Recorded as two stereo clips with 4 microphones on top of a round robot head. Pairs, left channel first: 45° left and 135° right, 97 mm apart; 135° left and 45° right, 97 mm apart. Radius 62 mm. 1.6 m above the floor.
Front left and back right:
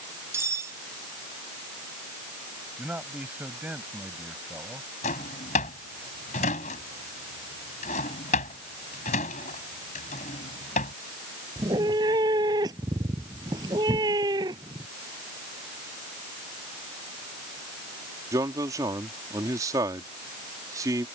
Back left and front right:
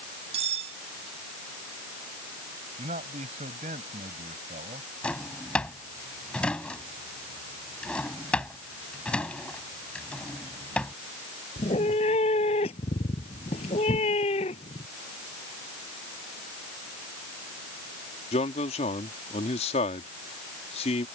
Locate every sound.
0.3 s cutlery clinking: 70° right
2.8 s a man speaking: 60° right
5.0 s a drawer: 55° left
11.6 s a cat meowing: 170° left
18.3 s a man speaking: 165° left